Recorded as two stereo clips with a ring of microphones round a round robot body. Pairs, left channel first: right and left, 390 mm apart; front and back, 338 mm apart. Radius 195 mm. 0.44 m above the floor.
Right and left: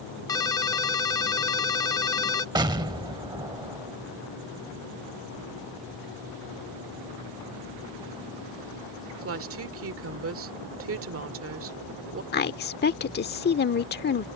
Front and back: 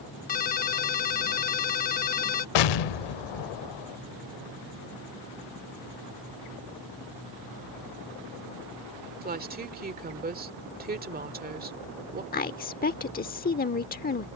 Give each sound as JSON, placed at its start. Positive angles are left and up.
{"t": 0.3, "sound": "a ringtone", "azimuth_deg": -20}
{"t": 2.5, "sound": "an explosion", "azimuth_deg": 10}
{"t": 9.2, "sound": "a woman speaking", "azimuth_deg": 130}
{"t": 12.3, "sound": "a woman speaking", "azimuth_deg": -45}